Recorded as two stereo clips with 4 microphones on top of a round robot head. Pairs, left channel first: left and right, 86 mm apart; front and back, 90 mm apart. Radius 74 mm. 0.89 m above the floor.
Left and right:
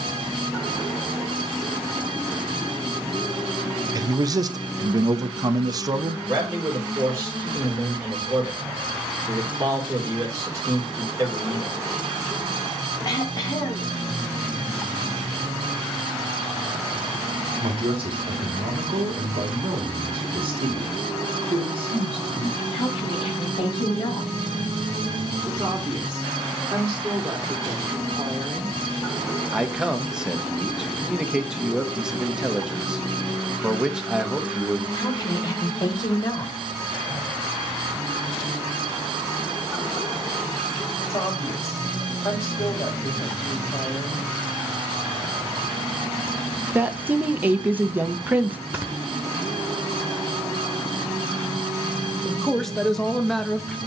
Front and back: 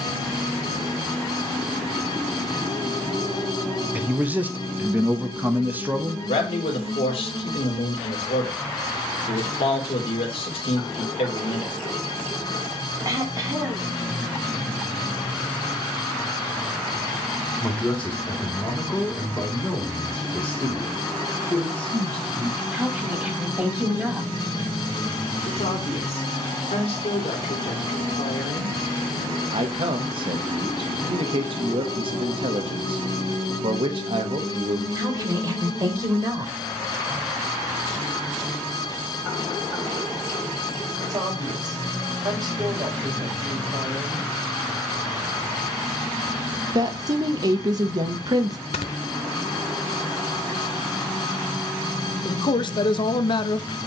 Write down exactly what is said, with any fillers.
Have you resisted and been overcome in the struggle? Wrap me with a force, keeping the moon in its orbit. We will fall toward you at sixteen feet every minute. What yours is economical and by no means prestigious. It seems to be. How can we ever thank you enough? It's obvious. I'm still not particularly tiring. I come, said he, to communicate to you a piece of intelligence, for which I hope you would. How can we ever thank you enough? It's obvious. I'm still not particularly tiring. That seeming ape is a young prince. Of course, that is all a matter of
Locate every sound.
4.0 s a man speaking: 115° right, 0.9 m
6.3 s a man speaking: 25° right, 3 m
13.1 s throat clearing: 130° left, 3 m
17.6 s a man speaking: 80° right, 2.5 m
22.7 s a woman speaking: 110° left, 5 m
25.4 s a woman speaking: 20° right, 3 m
29.5 s a man speaking: 170° right, 1.2 m
35.0 s a woman speaking: 130° left, 3 m
41.0 s a woman speaking: 140° left, 5 m
46.8 s a woman speaking: 155° right, 1.0 m
48.7 s snoring: 15° right, 0.9 m
52.2 s a man speaking: 5° left, 0.8 m